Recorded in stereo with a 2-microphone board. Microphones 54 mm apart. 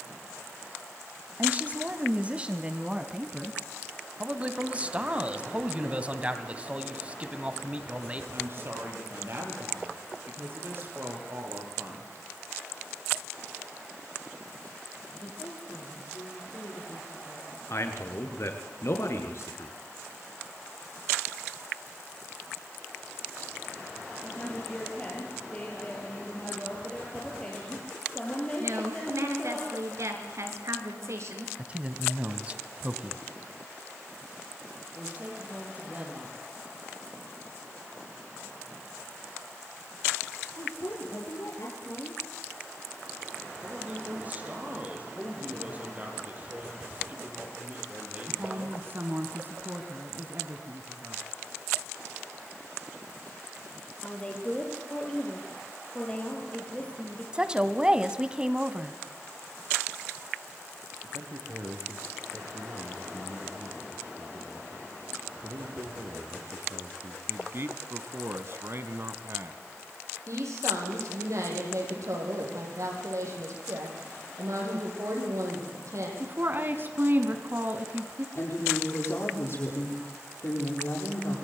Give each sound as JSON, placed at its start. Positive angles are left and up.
{"t": 1.4, "sound": "a woman speaking", "side_deg": -30, "distance_m": 1.2}
{"t": 4.2, "sound": "a man speaking", "side_deg": -25, "distance_m": 1.6}
{"t": 8.3, "sound": "a woman speaking", "side_deg": -45, "distance_m": 5.5}
{"t": 15.2, "sound": "a woman speaking", "side_deg": 65, "distance_m": 7.0}
{"t": 17.7, "sound": "a man speaking", "side_deg": 55, "distance_m": 3.5}
{"t": 24.0, "sound": "a woman speaking", "side_deg": 25, "distance_m": 4.5}
{"t": 28.6, "sound": "a woman speaking", "side_deg": -60, "distance_m": 4.0}
{"t": 31.6, "sound": "a man speaking", "side_deg": -25, "distance_m": 1.6}
{"t": 34.9, "sound": "a woman speaking", "side_deg": -25, "distance_m": 7.0}
{"t": 40.5, "sound": "a woman speaking", "side_deg": 65, "distance_m": 5.0}
{"t": 43.6, "sound": "a man speaking", "side_deg": -25, "distance_m": 6.0}
{"t": 48.3, "sound": "a woman speaking", "side_deg": -40, "distance_m": 1.9}
{"t": 54.0, "sound": "a woman speaking", "side_deg": 20, "distance_m": 4.0}
{"t": 57.3, "sound": "a woman speaking", "side_deg": -15, "distance_m": 1.2}
{"t": 61.0, "sound": "a man speaking", "side_deg": -75, "distance_m": 4.5}
{"t": 67.3, "sound": "a man speaking", "side_deg": -50, "distance_m": 1.6}
{"t": 70.3, "sound": "a woman speaking", "side_deg": -65, "distance_m": 8.0}
{"t": 76.2, "sound": "a woman speaking", "side_deg": -40, "distance_m": 2.0}
{"t": 78.3, "sound": "a woman speaking", "side_deg": 50, "distance_m": 8.0}